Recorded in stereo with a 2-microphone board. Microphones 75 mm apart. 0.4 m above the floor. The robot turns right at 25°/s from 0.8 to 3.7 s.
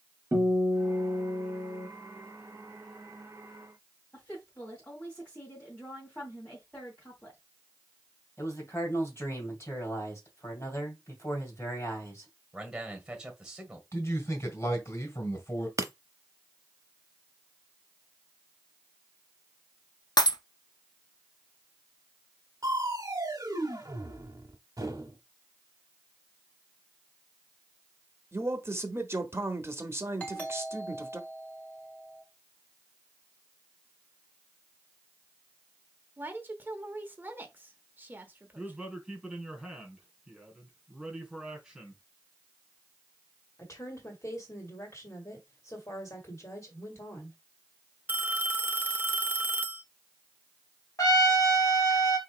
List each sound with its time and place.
0.3 s a guitar: 40° right (ahead or behind), 3 m; by 1.9 s 15° right (ahead or behind), 3 m
4.1 s a woman speaking: 20° left (ahead or behind), 2.5 m
8.4 s a man speaking: 35° left (ahead or behind), 3 m
12.5 s a man speaking: 10° right (ahead or behind), 1.9 m
13.9 s a man speaking: 35° left (ahead or behind), 1.9 m
15.8 s breaking glass: 45° right (ahead or behind), 0.6 m
20.2 s breaking glass: 65° left (ahead or behind), 1.0 m
22.6 s crushing: 55° right (ahead or behind), 1.0 m
28.3 s a man speaking: 35° right (ahead or behind), 1.0 m
30.2 s a doorbell: 20° left (ahead or behind), 3.5 m
36.2 s a woman speaking: 25° right (ahead or behind), 0.9 m
38.5 s a man speaking: 5° right (ahead or behind), 3 m
43.6 s a woman speaking: 40° left (ahead or behind), 1.8 m
48.1 s a phone ringing: 25° right (ahead or behind), 0.6 m
51.0 s a trumpet: 50° left (ahead or behind), 1.5 m